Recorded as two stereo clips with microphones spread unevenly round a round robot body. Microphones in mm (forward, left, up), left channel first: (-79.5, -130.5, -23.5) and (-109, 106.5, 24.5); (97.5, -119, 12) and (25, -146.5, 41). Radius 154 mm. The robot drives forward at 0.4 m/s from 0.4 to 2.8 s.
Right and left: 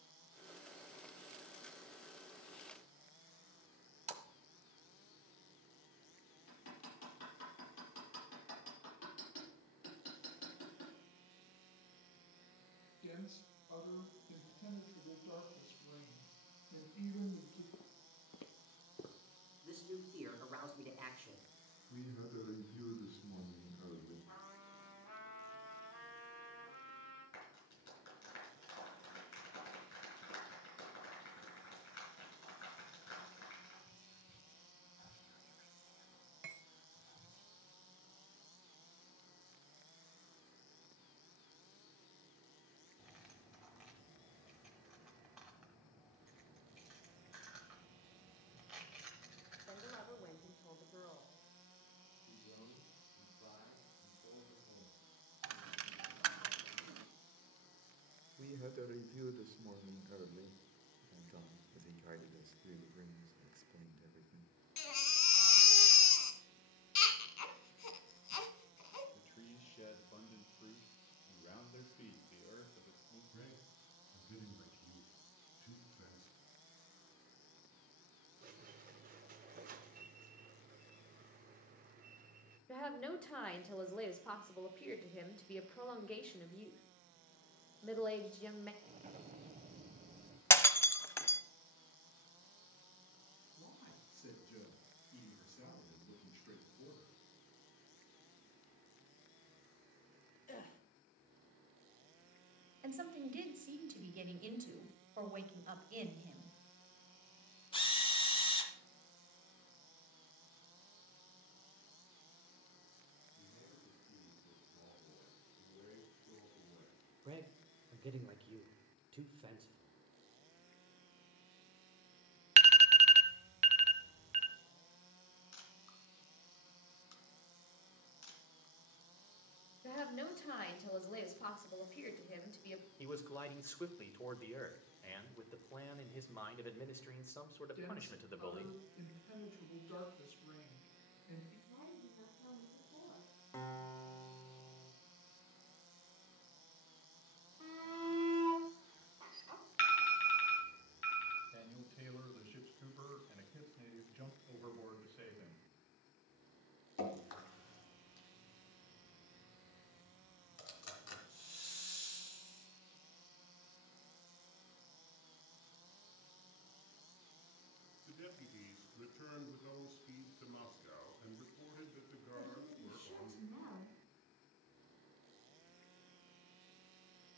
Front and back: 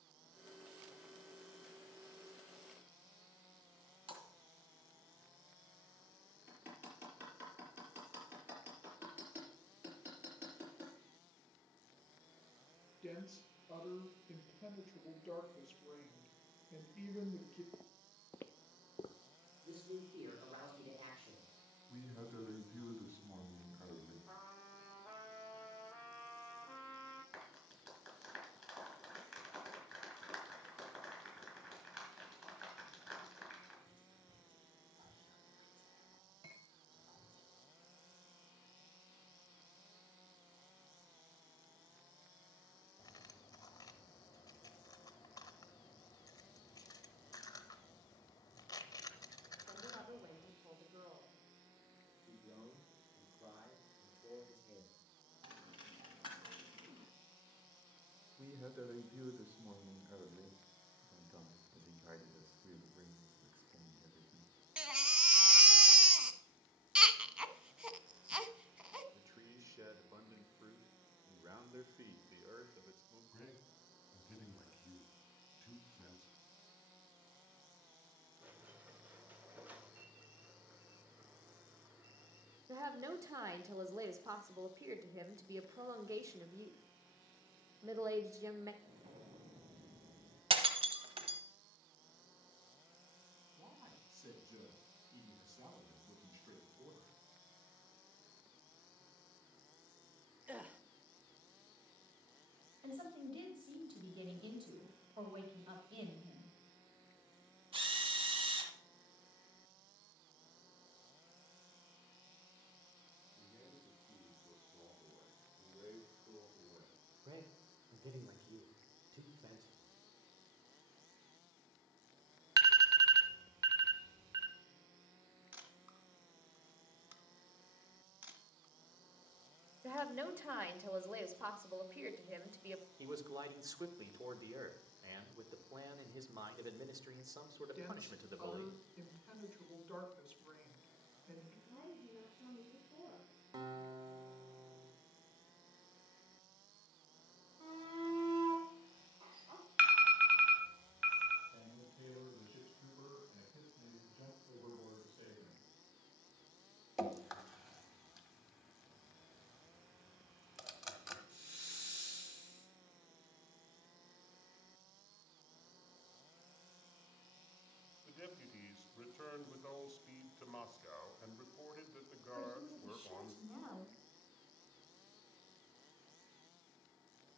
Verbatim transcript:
Dense, utter, impenetrable darkness reigned, and even the... This new fear aroused me to action. We had a review this morning, Alvin. Then the lover went and told the girl. He groaned and cried and tore his hair. We had a review this morning early, he went on as he guided us through the rooms and explained everything. The trees shed abundant fruit, and round their feet the earth of its own... Ray, I'm getting my cue. Too fast. To have no tie until as late as possible appeared to him to be a prolongation of youth. Middle-aged young men... Why? Said Jill, eating her salad and looking straight before her. Ugh. And something did seem to be getting into, or waking up in him. He handed the key to a small boy, who waved Philip away. Ray, I'm getting like you. Too fanciful. To have no tie until as late as possible appeared to him to be a... He was gliding swiftly toward the earth, and with the plan in his mind of administering some sort of dense, punishment to the bully... Utter, impenetrable darkness reigned, and... Why did you not tell me before? Daniel Taylor, the ship's cooper, and a Kits native jumped overboard to save him. The deputies returned with all speed to Moscow and reported that the guards were on... now.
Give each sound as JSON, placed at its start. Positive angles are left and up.
{"t": 4.1, "sound": "a splash", "azimuth_deg": 165, "distance_m": 1.4}
{"t": 6.5, "sound": "hammering", "azimuth_deg": -95, "distance_m": 6.0}
{"t": 13.0, "sound": "a woman speaking", "azimuth_deg": -65, "distance_m": 6.0}
{"t": 17.7, "sound": "footsteps", "azimuth_deg": -90, "distance_m": 0.9}
{"t": 19.6, "sound": "a man speaking", "azimuth_deg": 175, "distance_m": 3.0}
{"t": 21.9, "sound": "a man speaking", "azimuth_deg": -85, "distance_m": 3.0}
{"t": 24.3, "sound": "a trumpet", "azimuth_deg": -65, "distance_m": 6.0}
{"t": 27.3, "sound": "a clap", "azimuth_deg": -70, "distance_m": 5.0}
{"t": 33.9, "sound": "whispering", "azimuth_deg": -135, "distance_m": 3.0}
{"t": 36.4, "sound": "cutlery clinking", "azimuth_deg": 145, "distance_m": 1.2}
{"t": 43.0, "sound": "cutlery clinking", "azimuth_deg": 5, "distance_m": 0.8}
{"t": 49.7, "sound": "a woman speaking", "azimuth_deg": -130, "distance_m": 1.5}
{"t": 52.3, "sound": "a man speaking", "azimuth_deg": -90, "distance_m": 7.0}
{"t": 55.4, "sound": "a dropped coin", "azimuth_deg": 130, "distance_m": 0.6}
{"t": 58.4, "sound": "a man speaking", "azimuth_deg": 115, "distance_m": 0.8}
{"t": 64.8, "sound": "a baby crying", "azimuth_deg": -80, "distance_m": 1.0}
{"t": 69.1, "sound": "a man speaking", "azimuth_deg": -100, "distance_m": 1.0}
{"t": 73.3, "sound": "a man speaking", "azimuth_deg": -70, "distance_m": 4.5}
{"t": 78.4, "sound": "a squeak", "azimuth_deg": 110, "distance_m": 0.6}
{"t": 82.7, "sound": "a woman speaking", "azimuth_deg": -120, "distance_m": 0.8}
{"t": 88.8, "sound": "an explosion", "azimuth_deg": 160, "distance_m": 0.8}
{"t": 90.5, "sound": "breaking glass", "azimuth_deg": -160, "distance_m": 0.8}
{"t": 93.6, "sound": "a man speaking", "azimuth_deg": -105, "distance_m": 3.5}
{"t": 100.5, "sound": "a gasp", "azimuth_deg": -70, "distance_m": 0.8}
{"t": 102.8, "sound": "a woman speaking", "azimuth_deg": 155, "distance_m": 1.9}
{"t": 107.7, "sound": "a drill", "azimuth_deg": -150, "distance_m": 1.6}
{"t": 113.4, "sound": "a man speaking", "azimuth_deg": -90, "distance_m": 5.0}
{"t": 117.2, "sound": "a man speaking", "azimuth_deg": 170, "distance_m": 0.9}
{"t": 122.6, "sound": "an alarm", "azimuth_deg": 155, "distance_m": 0.5}
{"t": 125.5, "sound": "a camera shutter", "azimuth_deg": -90, "distance_m": 1.8}
{"t": 129.8, "sound": "a woman speaking", "azimuth_deg": -80, "distance_m": 1.5}
{"t": 133.0, "sound": "a man speaking", "azimuth_deg": -125, "distance_m": 1.1}
{"t": 137.8, "sound": "a woman speaking", "azimuth_deg": -75, "distance_m": 3.5}
{"t": 141.7, "sound": "a woman speaking", "azimuth_deg": -65, "distance_m": 6.0}
{"t": 143.5, "sound": "a guitar", "azimuth_deg": -130, "distance_m": 0.9}
{"t": 147.6, "sound": "a shout", "azimuth_deg": 175, "distance_m": 1.9}
{"t": 149.8, "sound": "an alarm", "azimuth_deg": -75, "distance_m": 3.0}
{"t": 151.5, "sound": "a man speaking", "azimuth_deg": 160, "distance_m": 2.5}
{"t": 157.0, "sound": "dripping", "azimuth_deg": -65, "distance_m": 1.7}
{"t": 161.3, "sound": "a hiss", "azimuth_deg": -85, "distance_m": 7.0}
{"t": 168.1, "sound": "a man speaking", "azimuth_deg": -55, "distance_m": 1.9}
{"t": 172.3, "sound": "a woman speaking", "azimuth_deg": -70, "distance_m": 4.0}